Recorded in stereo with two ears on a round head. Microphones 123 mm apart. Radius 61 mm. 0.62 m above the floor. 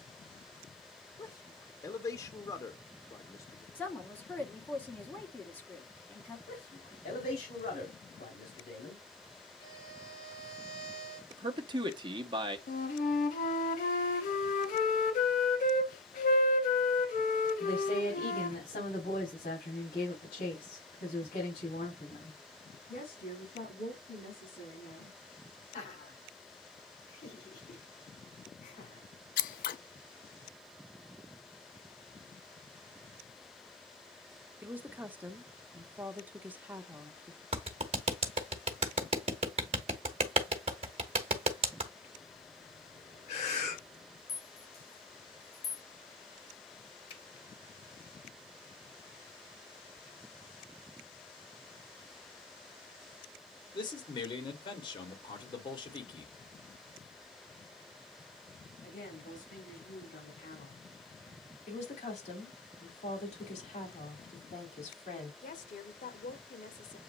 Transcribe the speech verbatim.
Elevation rudder, cried Mister Dane. Someone was hurriedly forcing his way through the screen. And compass. Elevation rudder, cried Mister Damon. Perpetuity by... They say at Egan that some of the boys this afternoon gave up the chase because it was getting too warm for them. Yes, dear, we thought work be necessary now. It was the custom, and Father took his hat off. This is merely an adventure on the part of the Bolsheviki. Again, Bill's finger moved on the panel. It was the custom, and Father took his hat off to thank his friend. Yes, dear, we thought work be necessary.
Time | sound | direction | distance
1.2 | a man speaking | 25° left (ahead or behind) | 0.7 m
3.8 | a woman speaking | 10° left (ahead or behind) | 1.1 m
6.5 | a man speaking | 65° left (ahead or behind) | 3.5 m
9.6 | a violin | 75° left (ahead or behind) | 5 m
11.3 | a man speaking | 35° right (ahead or behind) | 0.7 m
12.7 | a flute | 60° left (ahead or behind) | 0.8 m
17.6 | a woman speaking | 65° left (ahead or behind) | 4.5 m
22.9 | a woman speaking | 75° left (ahead or behind) | 5 m
25.7 | laughter | 60° left (ahead or behind) | 4 m
29.4 | scissors | 70° left (ahead or behind) | 0.5 m
34.6 | a woman speaking | 15° right (ahead or behind) | 0.6 m
37.5 | a clap | 45° right (ahead or behind) | 1.1 m
42.0 | breathing | 50° left (ahead or behind) | 2.5 m
44.3 | a rattle | 85° left | 3 m
47.1 | a finger snap | 45° left (ahead or behind) | 1.8 m
53.7 | a man speaking | 35° left (ahead or behind) | 1.3 m
58.8 | a woman speaking | 65° left (ahead or behind) | 5 m
61.7 | a woman speaking | 50° left (ahead or behind) | 3 m
65.4 | a woman speaking | 60° left (ahead or behind) | 1.1 m